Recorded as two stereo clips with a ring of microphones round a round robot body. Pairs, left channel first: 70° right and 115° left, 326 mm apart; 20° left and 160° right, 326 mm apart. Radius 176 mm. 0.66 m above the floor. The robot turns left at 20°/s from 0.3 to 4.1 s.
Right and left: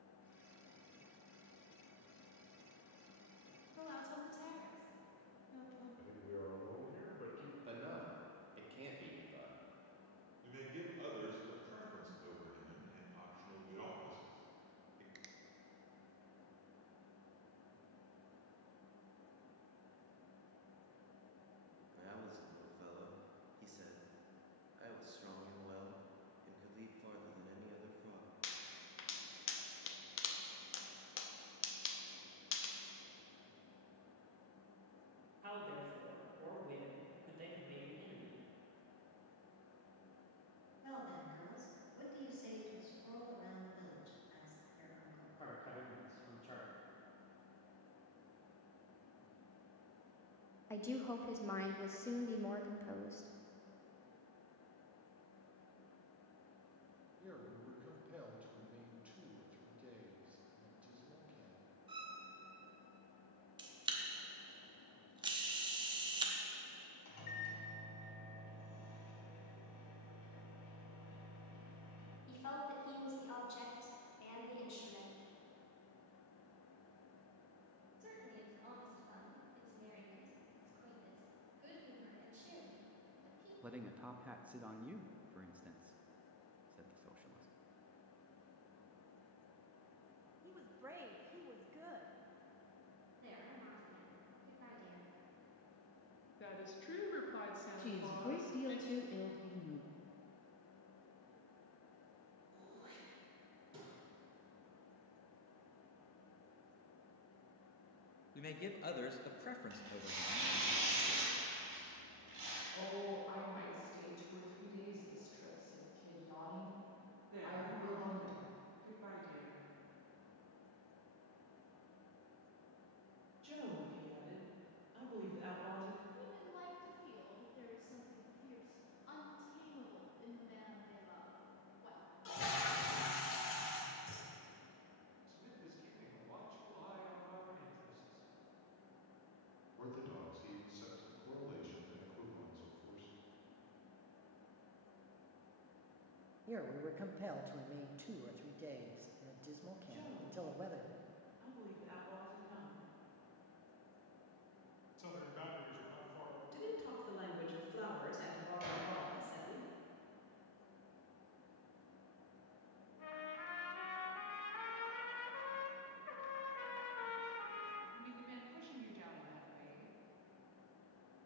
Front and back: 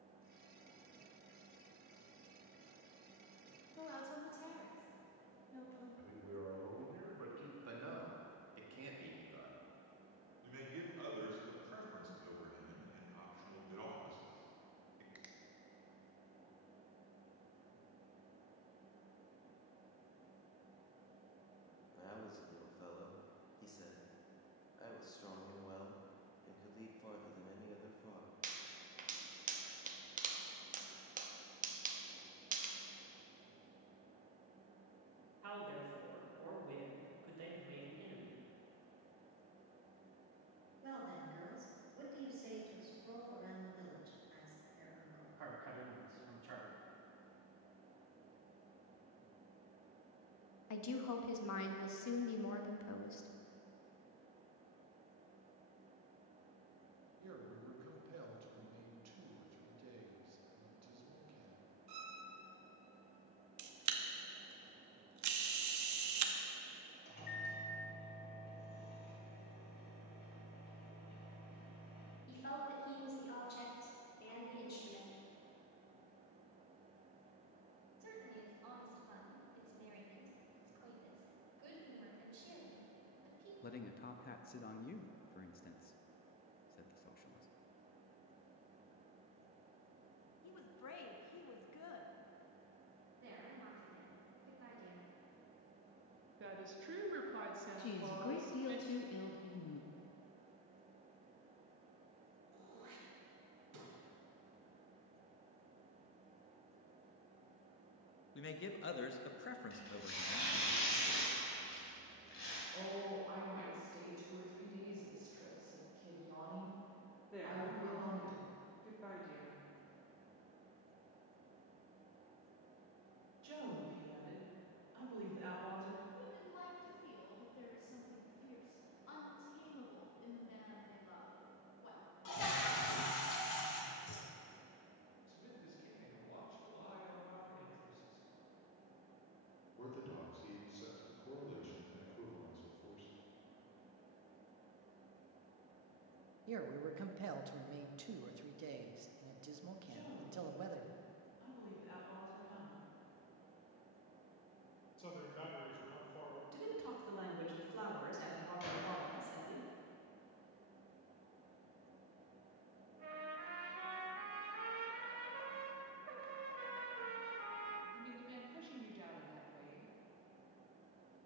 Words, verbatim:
Go out on the terrace. We, we are alone here, but keep the nun. It can't be, he thought. We may give others the preference over him in optional good offices. I was a real fellow, he said. I was strong and well, and could leap farther than any other frog. How, therefore, or when, could they have made an interview? Well, then, girls, what do you say to a stroll around the village? Asked their uncle. Her governess from Charlie. I do hope his mind will soon be more composed. Here we were compelled to remain two or three days in a dismal cabin. He felt that he was the object and the instrument. Certainly it's honest fun. It's merriment. It's quaintness. Good humor and cheering. But people... Letting a top hat sit on you, for instance, said the socialist. He was brave. He was good. There, no more fiddling. Goodbye, dear. That is true, replied Santa Claus. She is a great deal too ill to be moved. We may give others the preference over him. Oh, I might stay two or three days this trip, said the kid, yawning. There, I really no more fiddling. Goodbye, dear. Jove, he added, I believe the outlaws are... Women like to feel that there is something fierce, untamable in the man they love. Well... Smith is keeping a watchful eye on our interests. Orthodoxy accepts the correlation and equivalence of forces. Here we were compelled to remain two or three days in a dismal cabin Jove, until the weather... I believe the outlaws are coming. Southern batteries are not far off. Didn't talk the language of flowers and watering gardens, had we? I mean, the man pushing you down in that way...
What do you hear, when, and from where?
3.8 s a woman speaking: 55° right, 1.8 m; by 5.9 s 60° right, 1.8 m
6.0 s a man speaking: 135° right, 2.5 m
7.7 s a man speaking: straight behind, 1.6 m
10.4 s a man speaking: straight behind, 2 m
15.2 s a finger snap: 120° left, 0.6 m
21.9 s a man speaking: 95° left, 1.2 m
28.4 s a pop: 100° right, 0.8 m
35.4 s a man speaking: 170° left, 2.5 m
40.8 s a woman speaking: 95° right, 3 m
45.4 s a man speaking: 140° right, 1.4 m
50.7 s a woman speaking: 15° left, 0.9 m
57.2 s a man speaking: 165° right, 1.3 m
61.9 s a violin: 170° right, 1.1 m
63.6 s a camera shutter: 175° right, 0.8 m
67.0 s a microwave: 40° right, 1.7 m
72.3 s a woman speaking: 35° right, 2 m
78.0 s a woman speaking: straight behind, 2.5 m
83.6 s a man speaking: 30° left, 0.5 m
90.4 s a woman speaking: 30° left, 0.7 m
93.2 s a woman speaking: 165° left, 1.4 m
96.4 s a woman speaking: 115° right, 1.0 m
97.8 s a woman speaking: 10° right, 0.7 m
102.5 s throat clearing: 170° right, 2 m
108.3 s a man speaking: 15° right, 0.7 m
109.7 s tearing paper: 75° left, 3 m
112.7 s a woman speaking: 95° right, 3 m
117.3 s a woman speaking: 105° left, 1.9 m
123.4 s a woman speaking: 175° right, 2.5 m
126.1 s a woman speaking: 20° right, 0.9 m
132.2 s a toilet flushing: 15° right, 0.9 m
135.3 s a man speaking: 75° left, 3 m
139.8 s a man speaking: 45° right, 2.0 m
146.5 s a man speaking: 165° right, 0.7 m
149.9 s a woman speaking: 30° left, 2.5 m
155.0 s a man speaking: 50° right, 2.0 m
156.5 s a woman speaking: 125° right, 2.5 m
158.6 s a gunshot: 50° left, 3 m
163.0 s a trumpet: 95° right, 0.7 m
167.9 s a woman speaking: 130° left, 1.4 m